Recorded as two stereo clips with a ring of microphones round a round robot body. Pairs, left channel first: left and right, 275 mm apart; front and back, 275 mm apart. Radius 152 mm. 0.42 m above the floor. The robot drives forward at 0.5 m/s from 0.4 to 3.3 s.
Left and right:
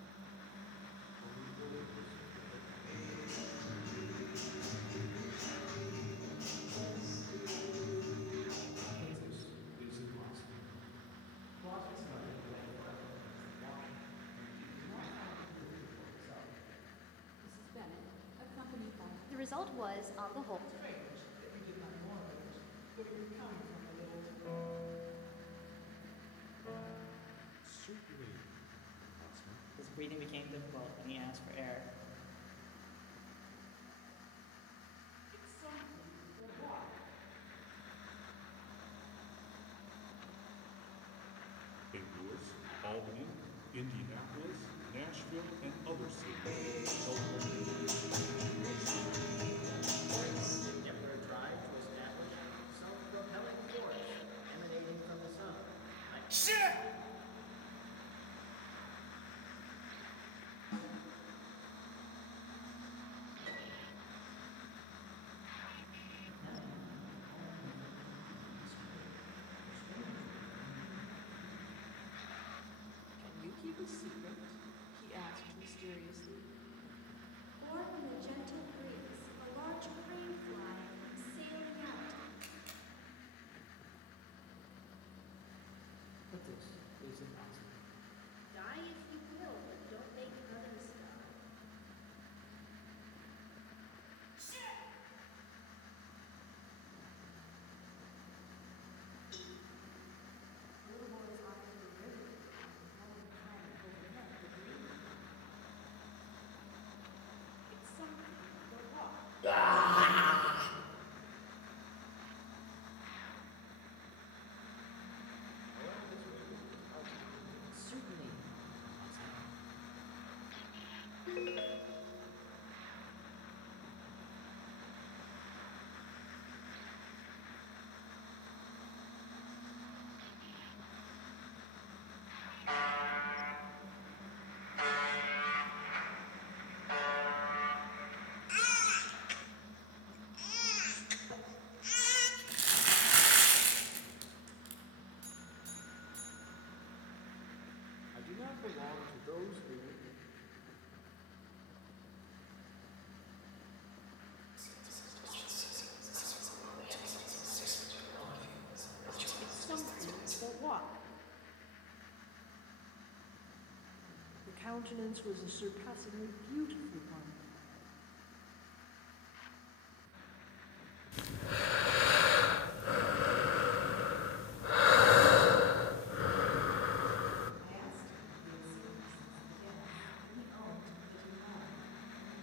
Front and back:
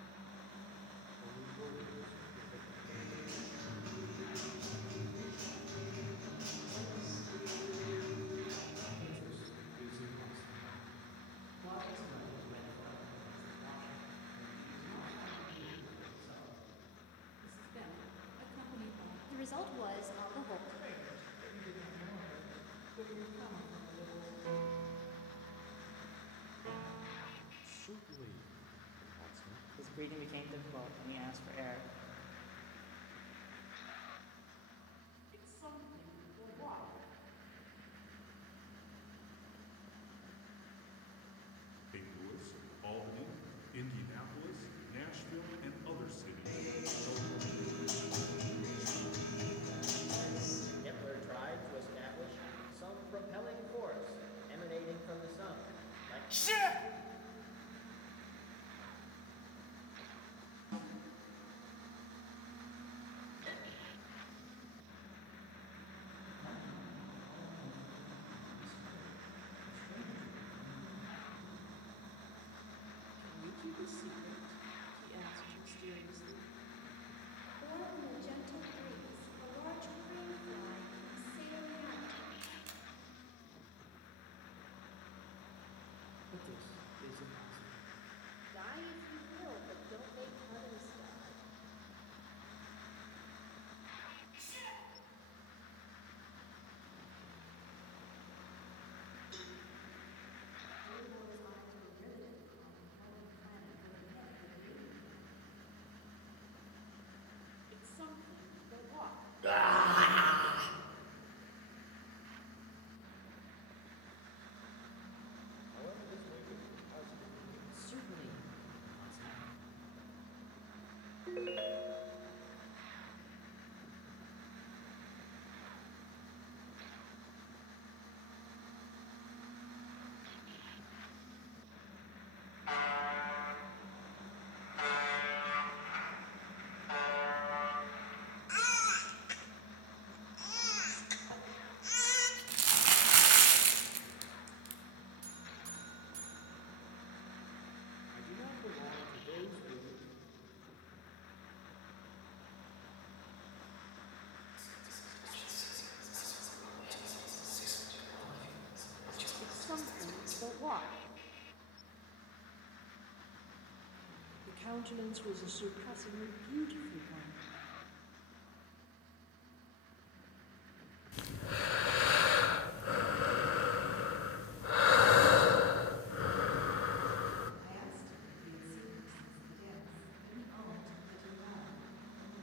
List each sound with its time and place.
1.2 s a man speaking: 110° left, 1.8 m; by 2.8 s 135° left, 2 m
2.9 s a guitar: 170° left, 4.5 m
9.0 s a man speaking: 130° right, 4.5 m
11.6 s a woman speaking: 165° right, 2.5 m
17.4 s a woman speaking: 155° right, 1.4 m
19.3 s a woman speaking: 10° right, 0.9 m
20.7 s a woman speaking: 95° right, 4 m
24.4 s a piano: 175° left, 0.5 m
27.6 s a man speaking: 75° left, 0.9 m
29.8 s a man speaking: 115° left, 1.0 m
35.3 s a woman speaking: 155° right, 4 m
41.9 s a man speaking: 30° right, 1.3 m
46.5 s a guitar: 25° right, 3 m
50.8 s a man speaking: 90° right, 1.6 m
56.3 s a shout: 85° right, 1.0 m
60.7 s a snare drum: 140° left, 1.9 m
63.5 s a piano: 120° right, 2.5 m
66.3 s a man speaking: 145° right, 5 m
73.2 s a woman speaking: straight behind, 1.2 m
77.6 s a woman speaking: 60° right, 1.5 m
82.4 s a camera shutter: 145° right, 1.4 m
86.3 s a man speaking: 155° left, 1.2 m
88.4 s a woman speaking: 110° left, 1.6 m
94.4 s a shout: 130° right, 3.5 m
99.3 s a cowbell: 120° left, 4 m
100.8 s a woman speaking: 10° right, 3.5 m
107.7 s a woman speaking: 130° left, 1.5 m
109.4 s a scream: 160° left, 2.0 m
115.7 s a man speaking: 60° left, 1.6 m
117.7 s a man speaking: 55° right, 1.2 m
121.3 s a ringtone: 100° left, 0.9 m
132.7 s a buzzer: 35° right, 2.5 m
138.5 s a baby crying: 70° left, 1.0 m
141.3 s crumpling: 145° right, 0.9 m
145.2 s a buzzer: 145° right, 2.0 m
148.1 s a man speaking: 30° right, 1.1 m
154.6 s whispering: 20° right, 3 m
159.4 s a woman speaking: 120° left, 0.7 m
164.5 s a woman speaking: 165° right, 0.8 m
171.1 s breathing: 45° left, 0.7 m
177.6 s a woman speaking: 135° right, 4 m